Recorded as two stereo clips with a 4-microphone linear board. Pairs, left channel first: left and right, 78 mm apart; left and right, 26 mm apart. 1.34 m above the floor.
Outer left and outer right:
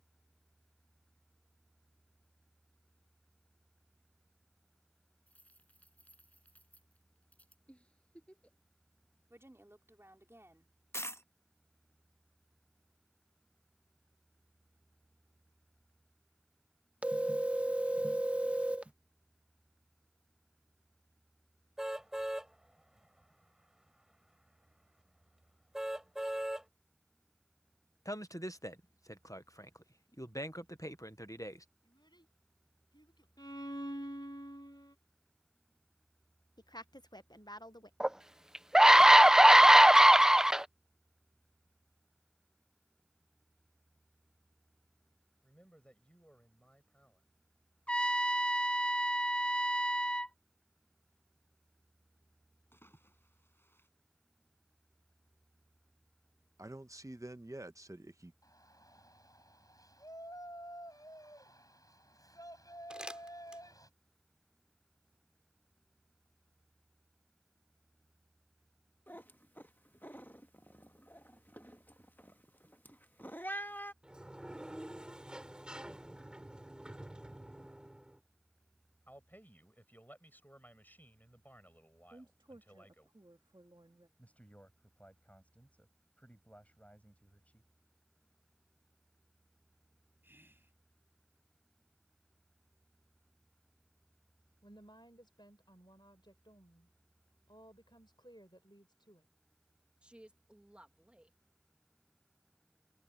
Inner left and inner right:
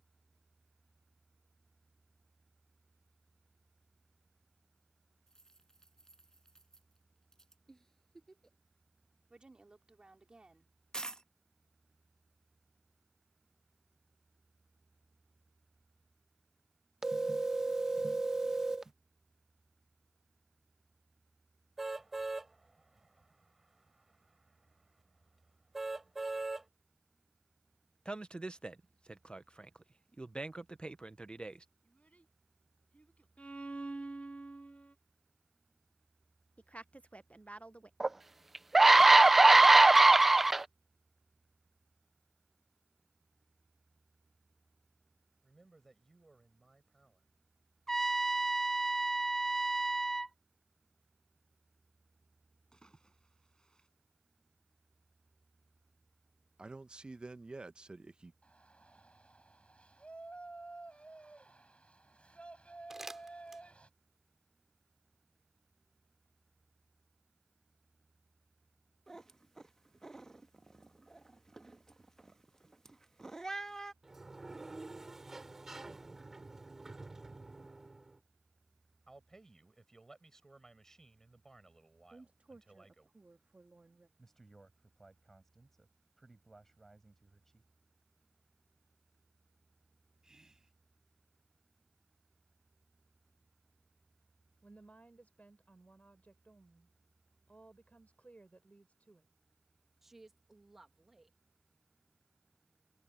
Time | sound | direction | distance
5.3 | keys jangling | 20° left (ahead or behind) | ?
7.7 | a giggle | 15° left (ahead or behind) | ?
9.3 | a woman speaking | 35° right (ahead or behind) | ?
10.9 | a dropped coin | 35° left (ahead or behind) | ?
17.0 | a phone ringing | 15° right (ahead or behind) | ?
21.8 | a car horn | 5° right (ahead or behind) | ?
28.1 | a man speaking | 45° left (ahead or behind) | ?
31.8 | a child speaking | 70° left (ahead or behind) | ?
33.4 | a violin | 65° left (ahead or behind) | ?
36.6 | a woman speaking | 60° left (ahead or behind) | ?
38.0 | a scream | 5° right (ahead or behind) | ?
45.4 | a man speaking | 15° left (ahead or behind) | ?
47.9 | a trumpet | 15° left (ahead or behind) | ?
52.7 | a splash | 30° left (ahead or behind) | ?
56.6 | a man speaking | 45° right (ahead or behind) | ?
58.4 | a shout | 50° left (ahead or behind) | ?
62.9 | crumpling | 10° right (ahead or behind) | ?
69.1 | a cat meowing | 25° left (ahead or behind) | ?
74.0 | a sliding door | 10° right (ahead or behind) | ?
79.1 | a man speaking | 25° left (ahead or behind) | ?
82.1 | a woman speaking | 85° right | ?
84.2 | a man speaking | 20° left (ahead or behind) | ?
90.2 | whispering | 30° right (ahead or behind) | ?
94.6 | a woman speaking | 80° left | ?
100.0 | a woman speaking | 15° right (ahead or behind) | ?